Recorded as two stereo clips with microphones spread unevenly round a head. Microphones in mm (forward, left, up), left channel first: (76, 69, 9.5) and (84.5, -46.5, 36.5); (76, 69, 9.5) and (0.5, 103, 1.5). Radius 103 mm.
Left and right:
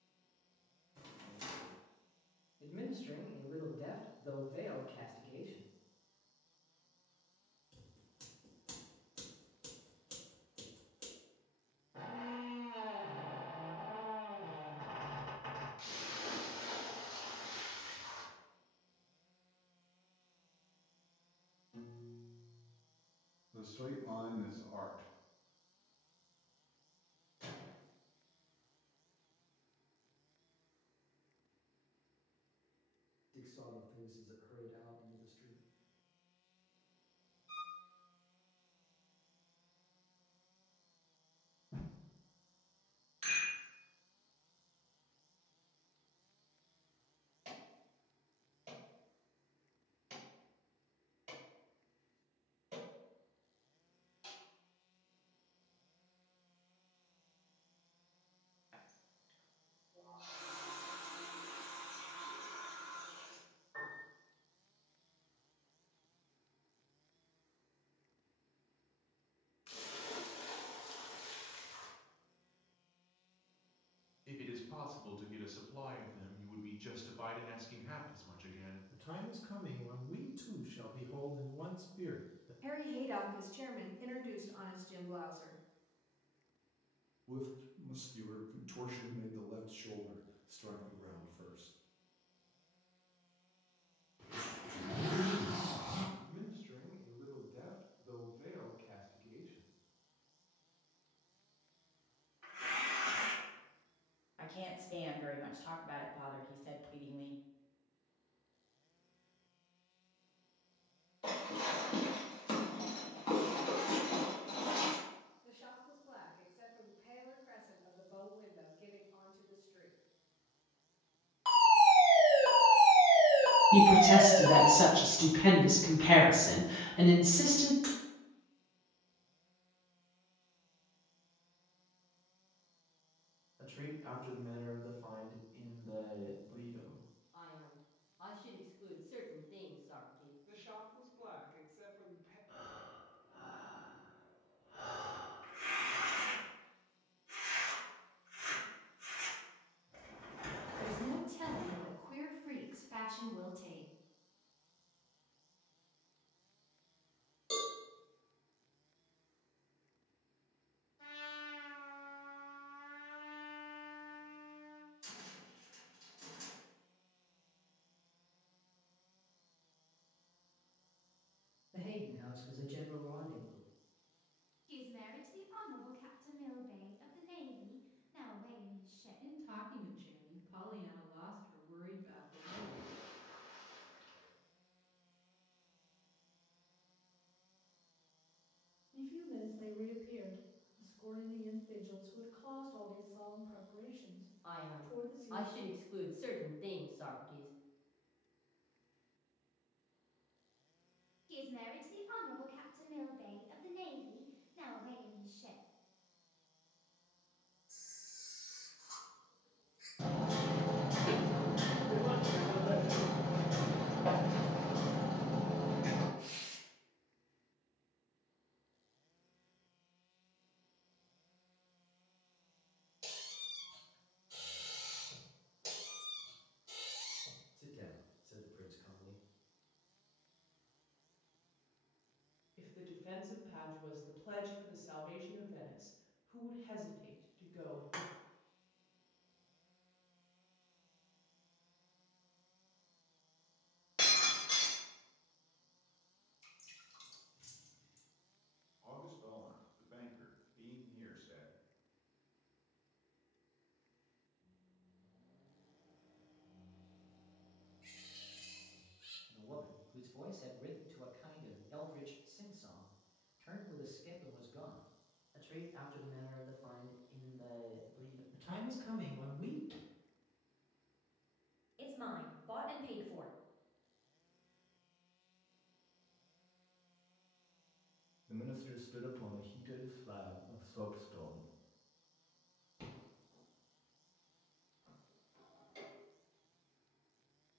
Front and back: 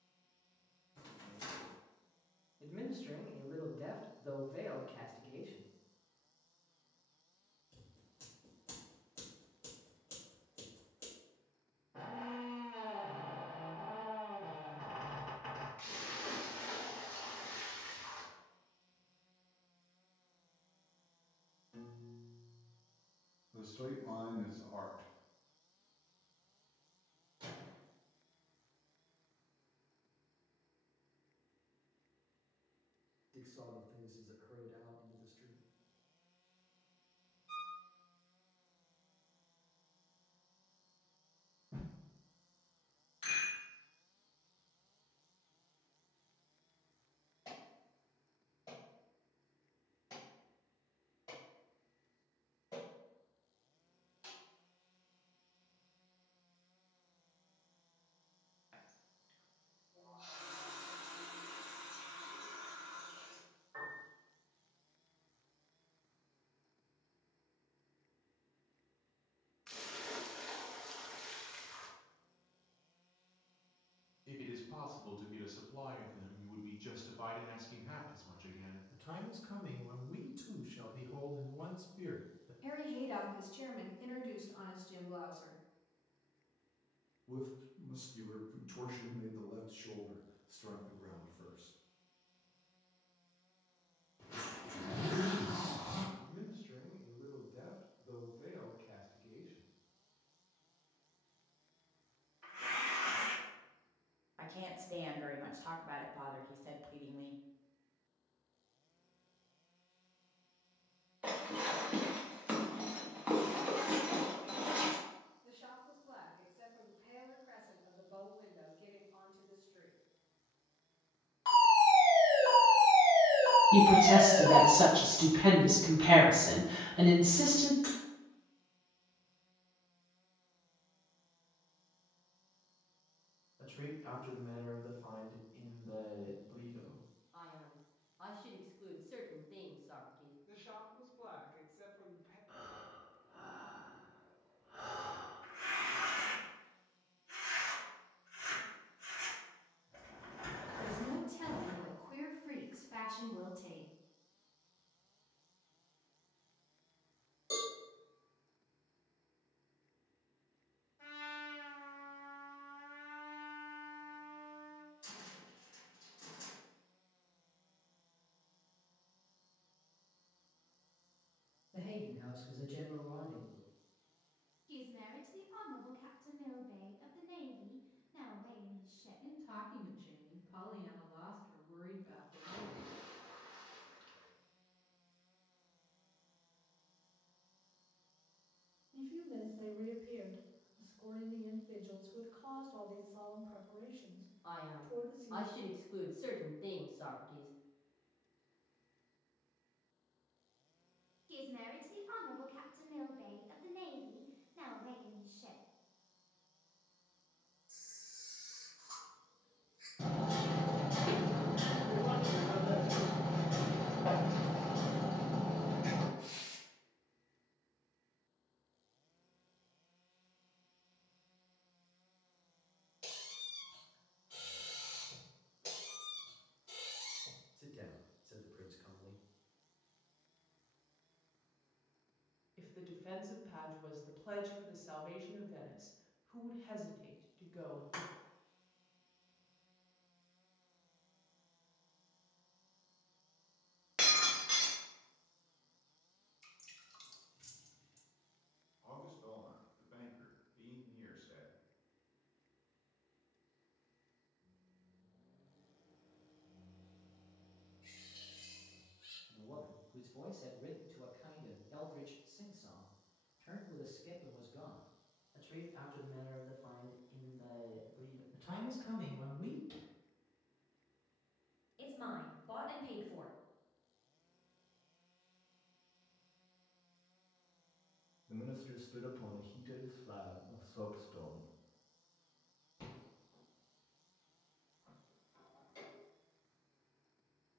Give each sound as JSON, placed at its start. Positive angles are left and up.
{"t": 0.9, "sound": "a crack", "azimuth_deg": -35, "distance_m": 1.3}
{"t": 2.6, "sound": "a man speaking", "azimuth_deg": 70, "distance_m": 0.8}
{"t": 7.7, "sound": "scissors", "azimuth_deg": -5, "distance_m": 1.1}
{"t": 11.9, "sound": "a squeak", "azimuth_deg": -110, "distance_m": 0.8}
{"t": 15.8, "sound": "a splash", "azimuth_deg": 40, "distance_m": 1.0}
{"t": 21.7, "sound": "a piano", "azimuth_deg": 80, "distance_m": 1.0}
{"t": 23.5, "sound": "a man speaking", "azimuth_deg": -125, "distance_m": 0.6}
{"t": 27.4, "sound": "a microwave", "azimuth_deg": 145, "distance_m": 0.8}
{"t": 33.3, "sound": "a man speaking", "azimuth_deg": 100, "distance_m": 0.7}
{"t": 37.5, "sound": "a violin", "azimuth_deg": 45, "distance_m": 1.6}
{"t": 41.7, "sound": "a whoosh", "azimuth_deg": 155, "distance_m": 0.5}
{"t": 43.2, "sound": "a rattle", "azimuth_deg": -60, "distance_m": 1.1}
{"t": 47.5, "sound": "an alarm", "azimuth_deg": -80, "distance_m": 1.2}
{"t": 54.2, "sound": "a snare drum", "azimuth_deg": 90, "distance_m": 1.4}
{"t": 58.7, "sound": "a running tap", "azimuth_deg": -130, "distance_m": 0.5}
{"t": 63.7, "sound": "a piano", "azimuth_deg": 165, "distance_m": 1.0}
{"t": 69.7, "sound": "a splash", "azimuth_deg": 60, "distance_m": 0.5}
{"t": 74.3, "sound": "a man speaking", "azimuth_deg": 5, "distance_m": 1.0}
{"t": 78.9, "sound": "a man speaking", "azimuth_deg": -145, "distance_m": 0.6}
{"t": 82.6, "sound": "a woman speaking", "azimuth_deg": -15, "distance_m": 0.8}
{"t": 87.3, "sound": "a man speaking", "azimuth_deg": -60, "distance_m": 0.6}
{"t": 94.2, "sound": "a zipper", "azimuth_deg": -40, "distance_m": 1.4}
{"t": 96.2, "sound": "a man speaking", "azimuth_deg": -45, "distance_m": 0.9}
{"t": 102.4, "sound": "tearing paper", "azimuth_deg": -115, "distance_m": 1.3}
{"t": 104.4, "sound": "a woman speaking", "azimuth_deg": 95, "distance_m": 0.8}
{"t": 111.2, "sound": "dishes clattering", "azimuth_deg": 95, "distance_m": 0.6}
{"t": 115.4, "sound": "a woman speaking", "azimuth_deg": 175, "distance_m": 0.7}
{"t": 121.5, "sound": "a fire alarm", "azimuth_deg": -35, "distance_m": 1.4}
{"t": 123.7, "sound": "a woman speaking", "azimuth_deg": 135, "distance_m": 1.0}
{"t": 127.8, "sound": "breaking glass", "azimuth_deg": -25, "distance_m": 1.0}
{"t": 133.6, "sound": "a man speaking", "azimuth_deg": -25, "distance_m": 1.3}
{"t": 137.3, "sound": "a man speaking", "azimuth_deg": 65, "distance_m": 0.6}
{"t": 140.4, "sound": "a woman speaking", "azimuth_deg": -80, "distance_m": 0.8}
{"t": 142.5, "sound": "breathing", "azimuth_deg": 75, "distance_m": 0.8}
{"t": 145.4, "sound": "tearing paper", "azimuth_deg": -70, "distance_m": 1.5}
{"t": 150.8, "sound": "a woman speaking", "azimuth_deg": -75, "distance_m": 0.5}
{"t": 157.5, "sound": "a cowbell", "azimuth_deg": 0, "distance_m": 0.8}
{"t": 161.0, "sound": "a trumpet", "azimuth_deg": 35, "distance_m": 1.0}
{"t": 165.0, "sound": "a cupboard door", "azimuth_deg": -40, "distance_m": 1.4}
{"t": 171.7, "sound": "a man speaking", "azimuth_deg": -10, "distance_m": 1.1}
{"t": 174.7, "sound": "a woman speaking", "azimuth_deg": 10, "distance_m": 1.1}
{"t": 179.2, "sound": "a woman speaking", "azimuth_deg": -60, "distance_m": 0.8}
{"t": 182.3, "sound": "a splash", "azimuth_deg": 145, "distance_m": 0.7}
{"t": 188.9, "sound": "a woman speaking", "azimuth_deg": 145, "distance_m": 0.8}
{"t": 194.4, "sound": "a man speaking", "azimuth_deg": 10, "distance_m": 1.0}
{"t": 201.3, "sound": "a woman speaking", "azimuth_deg": 90, "distance_m": 0.9}
{"t": 207.7, "sound": "a camera shutter", "azimuth_deg": 155, "distance_m": 1.3}
{"t": 210.0, "sound": "hammering", "azimuth_deg": -60, "distance_m": 0.5}
{"t": 216.2, "sound": "tearing paper", "azimuth_deg": -100, "distance_m": 0.7}
{"t": 223.0, "sound": "a squeak", "azimuth_deg": -90, "distance_m": 0.8}
{"t": 227.6, "sound": "a man speaking", "azimuth_deg": 75, "distance_m": 1.1}
{"t": 232.6, "sound": "a woman speaking", "azimuth_deg": 65, "distance_m": 1.2}
{"t": 237.9, "sound": "chopping", "azimuth_deg": -10, "distance_m": 1.1}
{"t": 244.0, "sound": "breaking glass", "azimuth_deg": 80, "distance_m": 0.9}
{"t": 246.4, "sound": "dripping", "azimuth_deg": 60, "distance_m": 0.8}
{"t": 248.8, "sound": "a man speaking", "azimuth_deg": -25, "distance_m": 1.2}
{"t": 254.4, "sound": "a microwave", "azimuth_deg": -60, "distance_m": 0.8}
{"t": 257.8, "sound": "a bird", "azimuth_deg": -5, "distance_m": 1.0}
{"t": 259.3, "sound": "a man speaking", "azimuth_deg": 5, "distance_m": 1.1}
{"t": 265.3, "sound": "a man speaking", "azimuth_deg": -20, "distance_m": 1.3}
{"t": 268.3, "sound": "a man speaking", "azimuth_deg": -60, "distance_m": 1.0}
{"t": 269.7, "sound": "tapping", "azimuth_deg": 130, "distance_m": 1.2}
{"t": 271.8, "sound": "a woman speaking", "azimuth_deg": -15, "distance_m": 1.3}
{"t": 278.3, "sound": "a man speaking", "azimuth_deg": -40, "distance_m": 0.7}
{"t": 282.8, "sound": "a rattle", "azimuth_deg": -50, "distance_m": 1.3}